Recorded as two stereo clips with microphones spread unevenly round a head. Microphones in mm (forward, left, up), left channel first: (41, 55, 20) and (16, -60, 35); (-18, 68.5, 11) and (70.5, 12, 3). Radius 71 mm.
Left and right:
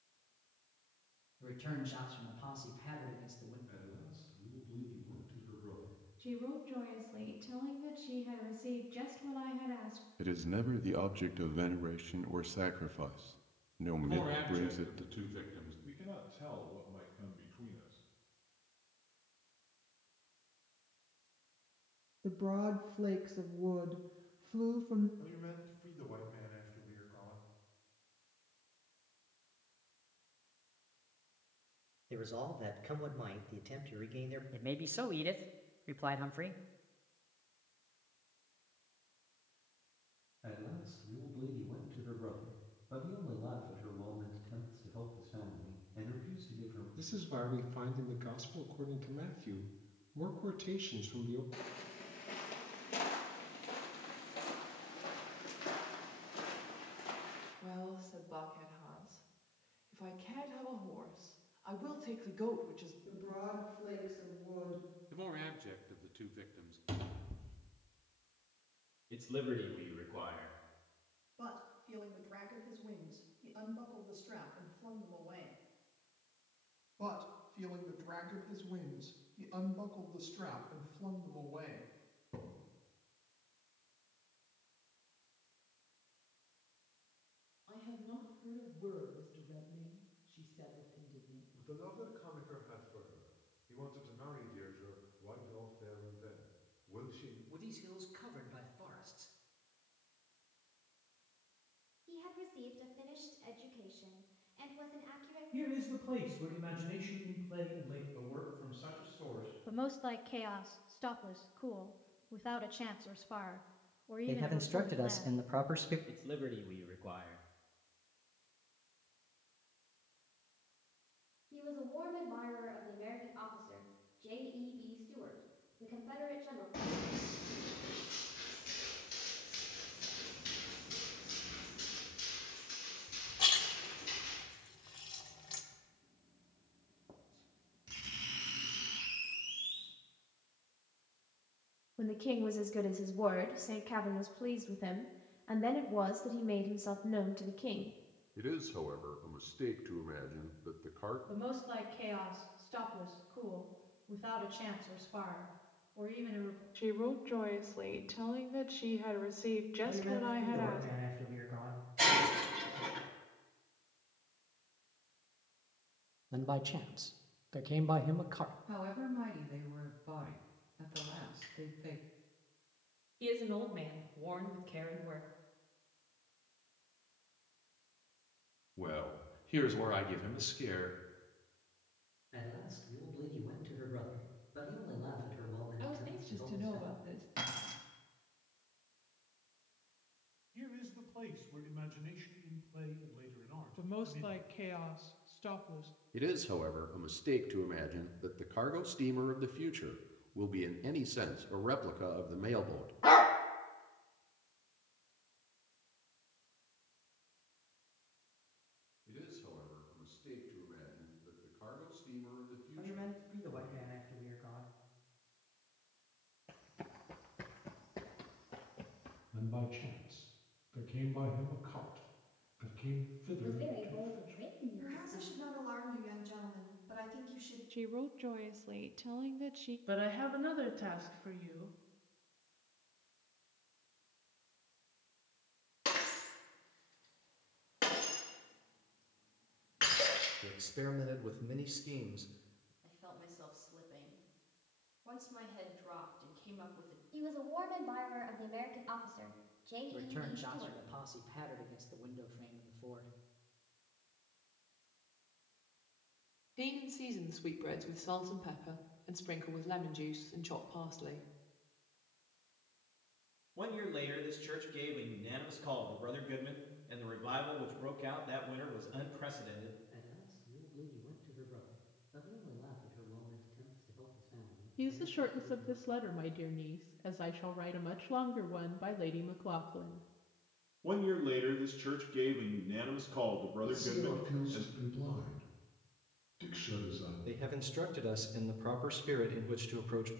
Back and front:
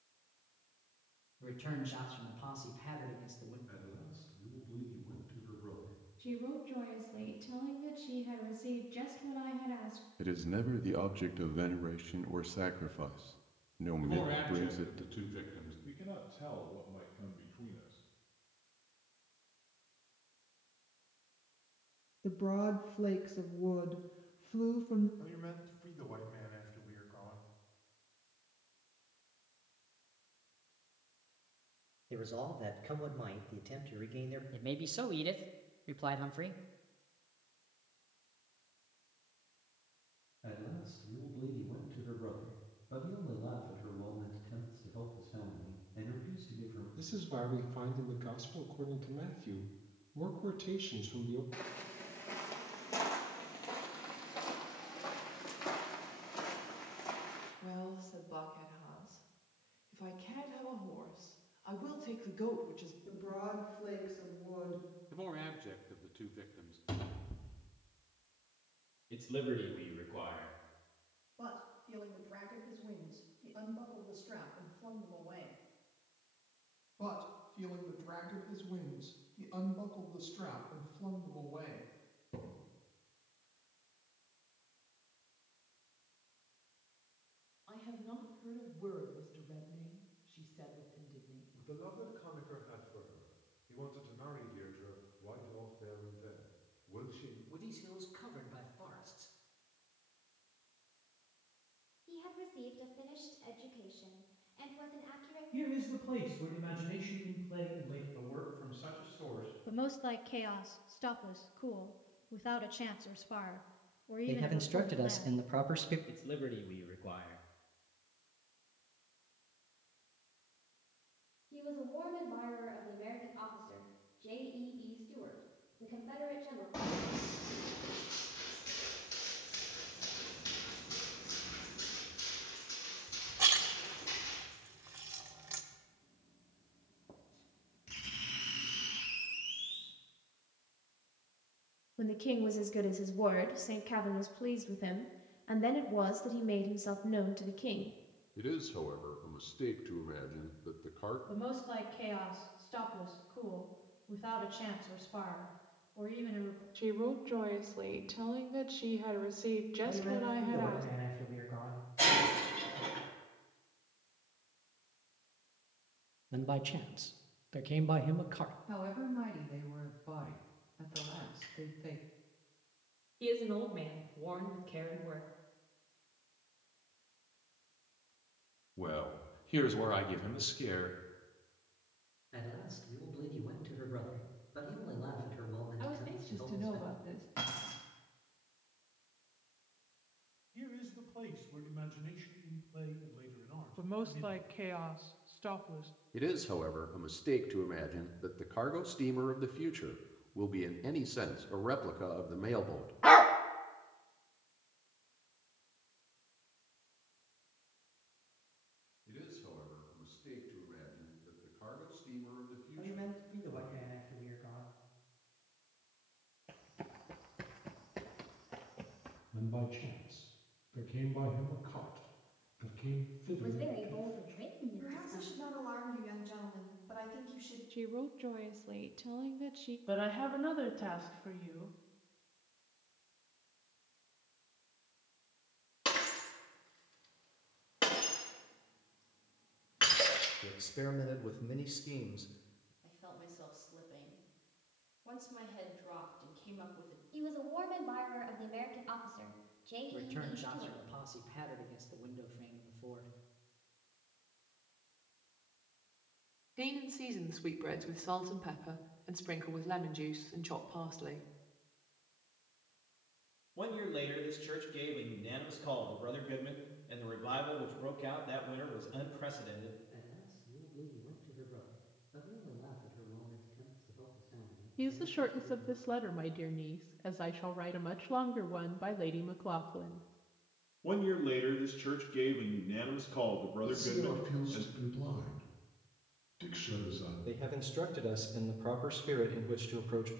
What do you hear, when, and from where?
1.4 s a man speaking: 140° left, 5 m
3.7 s a man speaking: 90° left, 4.5 m
6.2 s a woman speaking: straight behind, 6 m
10.2 s a man speaking: 70° right, 0.6 m
14.0 s a man speaking: 155° right, 2.5 m
15.8 s a man speaking: 170° right, 2 m
22.2 s a woman speaking: 160° right, 0.6 m
25.2 s a man speaking: 105° left, 3 m
32.1 s a man speaking: 80° right, 1.5 m
34.5 s a man speaking: 25° right, 0.6 m
40.4 s a man speaking: straight behind, 3 m
47.0 s a man speaking: 85° right, 2 m
51.5 s footsteps: 100° left, 1.4 m; by 57.5 s 105° left, 4.5 m
57.6 s a woman speaking: 170° left, 1.8 m
63.0 s a woman speaking: 110° left, 6 m
65.1 s a man speaking: 110° right, 0.9 m
66.9 s a cupboard door: 150° right, 0.8 m
69.1 s a man speaking: 165° right, 4.5 m
71.4 s a woman speaking: 100° right, 2.5 m
77.0 s a woman speaking: 150° right, 6 m
82.3 s a thud: 170° right, 5 m
87.7 s a woman speaking: 75° left, 2.5 m
91.5 s a man speaking: 155° left, 4 m
97.5 s a man speaking: 140° right, 4 m
102.1 s a woman speaking: 150° right, 1.8 m
105.5 s a man speaking: straight behind, 2.5 m
108.1 s a man speaking: 145° left, 5.5 m
109.7 s a woman speaking: 155° left, 0.6 m
114.3 s a man speaking: 35° right, 0.6 m
116.1 s a man speaking: 175° left, 0.5 m
121.5 s a woman speaking: 170° left, 4 m
126.7 s running footsteps: 100° left, 3.5 m; by 134.4 s 95° left, 12 m
133.4 s a splash: 35° left, 1.3 m
135.7 s writing: 160° right, 1.2 m
142.0 s a woman speaking: 155° left, 0.9 m
148.4 s a man speaking: 175° right, 0.7 m
151.3 s a woman speaking: 150° right, 4 m
156.8 s a woman speaking: 10° left, 1.2 m
159.8 s a man speaking: 150° right, 2 m
162.0 s breaking glass: 140° right, 5 m
166.3 s a man speaking: 40° right, 0.7 m
168.7 s a woman speaking: 120° right, 2 m
170.9 s a crack: 155° left, 3.5 m
173.2 s a woman speaking: 120° right, 3 m
178.8 s a man speaking: 115° left, 1.0 m
182.3 s a man speaking: 105° left, 5 m
185.8 s a woman speaking: 135° right, 2 m
187.4 s keys jangling: 140° right, 1.8 m
190.5 s a man speaking: 90° right, 2.5 m
193.8 s a woman speaking: 45° left, 0.7 m
196.1 s a man speaking: 120° right, 0.7 m
203.0 s a dog barking: 95° left, 0.6 m
209.1 s a man speaking: 150° left, 5 m
212.8 s a man speaking: 175° left, 6 m
216.5 s running footsteps: 105° right, 1.3 m; by 219.2 s 70° left, 1.6 m
219.3 s a man speaking: 175° left, 5.5 m
223.4 s a woman speaking: 70° left, 2.5 m
224.8 s a woman speaking: 135° right, 3.5 m
227.7 s a woman speaking: 70° right, 0.6 m
229.9 s a woman speaking: 115° right, 1.1 m
235.8 s breaking glass: 115° left, 4 m
240.4 s a man speaking: 155° right, 1.0 m
242.8 s a woman speaking: 165° right, 5 m
247.1 s a woman speaking: 50° right, 2 m
249.9 s a man speaking: 45° right, 1.1 m
256.6 s a woman speaking: 45° left, 1.2 m
263.6 s a man speaking: 160° right, 2.5 m
269.9 s a man speaking: 160° left, 6 m
274.8 s a woman speaking: 65° left, 0.5 m
280.8 s a man speaking: 160° right, 1.0 m
283.6 s a man speaking: 135° left, 5.5 m
287.2 s a man speaking: 95° right, 1.5 m